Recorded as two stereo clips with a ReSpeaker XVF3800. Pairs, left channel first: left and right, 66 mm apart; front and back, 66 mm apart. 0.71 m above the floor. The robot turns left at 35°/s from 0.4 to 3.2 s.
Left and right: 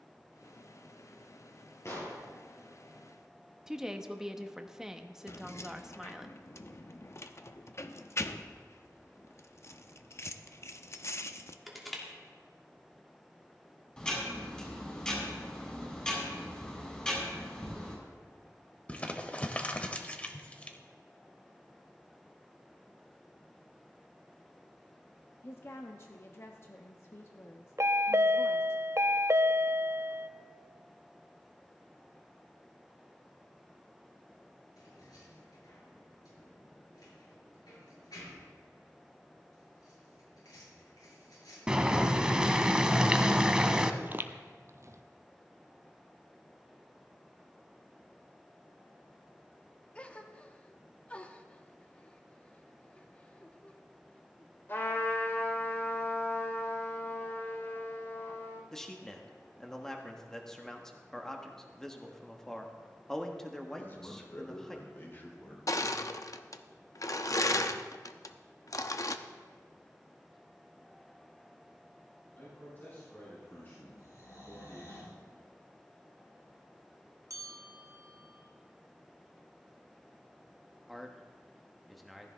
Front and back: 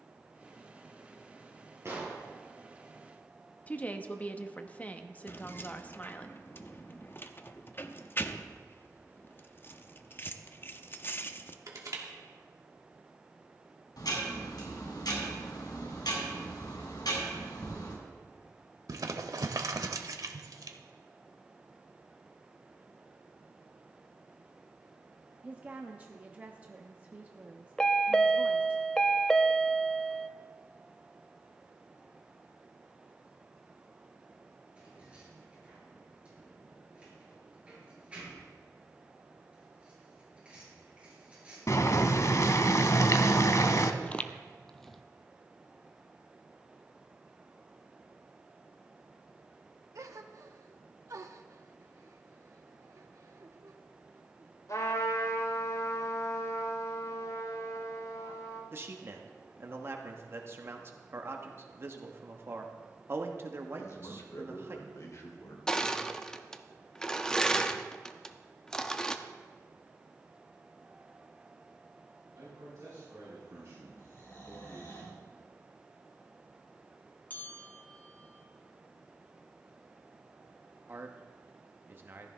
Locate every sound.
1.9 s an explosion: 135° left, 6 m; by 2.2 s 120° left, 6 m
3.7 s a woman speaking: 20° right, 0.7 m
5.3 s keys jangling: 50° left, 0.6 m
11.7 s crushing: straight behind, 2 m
14.0 s ticking: 15° left, 4 m
18.9 s crumpling: 160° left, 0.9 m
25.4 s a woman speaking: 120° left, 0.8 m
27.8 s a chime: 75° right, 0.5 m
34.8 s keys jangling: 110° left, 7 m
41.7 s boiling: 15° right, 0.8 m
44.0 s footsteps: 50° right, 0.8 m; by 45.0 s 90° right, 1.0 m
50.0 s a gasp: 155° left, 0.8 m
54.7 s a trumpet: 35° left, 2 m
58.7 s a man speaking: 170° left, 1.1 m
63.8 s a man speaking: 35° left, 2.5 m
65.7 s crushing: 75° left, 0.6 m
72.3 s a man speaking: 145° left, 5 m
74.0 s snoring: 50° left, 3.5 m
77.3 s a bell: 60° right, 1.2 m
80.9 s a man speaking: straight behind, 0.8 m